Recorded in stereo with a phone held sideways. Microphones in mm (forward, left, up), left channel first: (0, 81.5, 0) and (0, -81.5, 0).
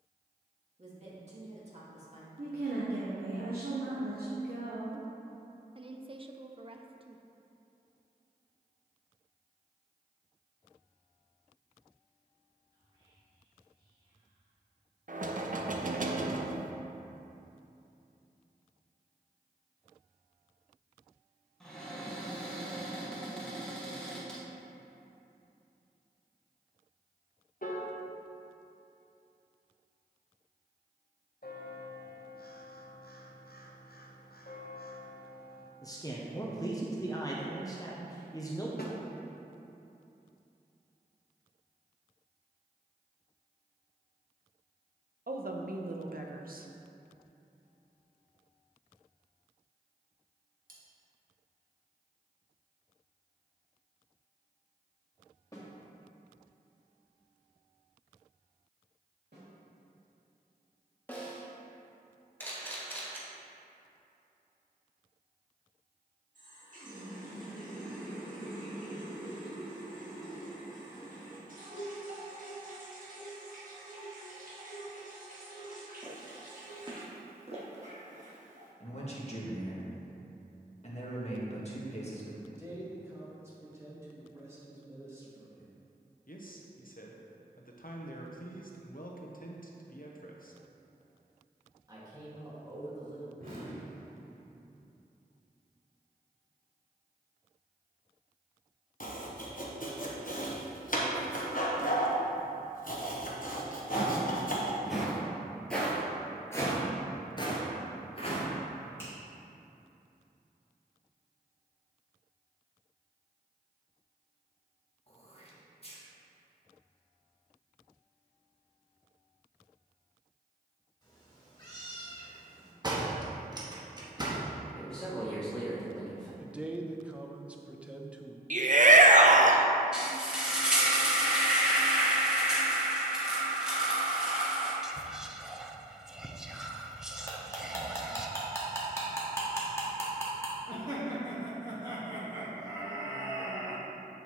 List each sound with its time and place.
0.8 s a woman speaking: 45° right (ahead or behind), 2.0 m
2.4 s a woman speaking: 70° right (ahead or behind), 1.0 m
5.8 s a woman speaking: 35° right (ahead or behind), 0.6 m
12.7 s whispering: 30° right (ahead or behind), 2 m
15.1 s knocking: 55° right (ahead or behind), 0.6 m
21.6 s a cupboard door: 5° left (ahead or behind), 1.9 m
27.6 s a piano: 55° left (ahead or behind), 0.9 m
31.4 s a bell: 70° left (ahead or behind), 0.7 m
35.8 s a man speaking: 20° left (ahead or behind), 0.7 m
38.8 s a snare drum: 75° left (ahead or behind), 1.0 m
45.3 s a woman speaking: 65° right (ahead or behind), 0.8 m
50.7 s cutlery clinking: 60° right (ahead or behind), 1.4 m
55.5 s a snare drum: 20° left (ahead or behind), 1.6 m
59.3 s a snare drum: 85° right, 2.5 m
61.1 s a snare drum: 10° left (ahead or behind), 1.3 m
62.4 s a camera shutter: 10° left (ahead or behind), 1.5 m
66.3 s a running tap: 55° right (ahead or behind), 2.0 m
71.5 s dripping: 55° right (ahead or behind), 1.8 m
76.0 s footsteps: 20° right (ahead or behind), 2.5 m; by 78.7 s 55° right (ahead or behind), 2 m
78.8 s a man speaking: 45° left (ahead or behind), 1.5 m
82.5 s a man speaking: 15° right (ahead or behind), 1.8 m
86.3 s a man speaking: 60° left (ahead or behind), 0.9 m
91.9 s a man speaking: 25° right (ahead or behind), 2 m
93.4 s an explosion: 60° right (ahead or behind), 2 m
99.0 s chopping: 60° left (ahead or behind), 1.1 m
103.9 s footsteps: 10° right (ahead or behind), 2.5 m; by 108.5 s 40° left (ahead or behind), 1.6 m
109.0 s a finger snap: 15° right (ahead or behind), 2.5 m
115.1 s throat clearing: 40° left (ahead or behind), 1.2 m
121.0 s a cat meowing: 25° left (ahead or behind), 1.9 m
122.8 s a door slam: 25° right (ahead or behind), 1.1 m
124.7 s a man speaking: 5° left (ahead or behind), 1.8 m
126.4 s a man speaking: 10° right (ahead or behind), 0.7 m
128.5 s a shout: 50° right (ahead or behind), 0.7 m
129.9 s frying: 5° right (ahead or behind), 1.7 m
134.8 s whispering: 5° right (ahead or behind), 0.7 m
137.3 s cutlery clinking: 15° left (ahead or behind), 1.4 m
140.7 s laughter: 25° right (ahead or behind), 1.6 m